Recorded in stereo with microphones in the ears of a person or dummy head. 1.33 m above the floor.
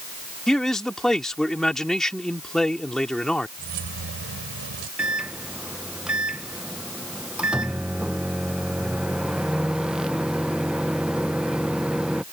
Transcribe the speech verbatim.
Here is the place where imagination in play and later in art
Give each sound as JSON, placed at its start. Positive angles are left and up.
{"t": 0.5, "sound": "a man speaking", "side_deg": 0}
{"t": 3.6, "sound": "keys jangling", "side_deg": -80}
{"t": 5.0, "sound": "a microwave", "side_deg": -5}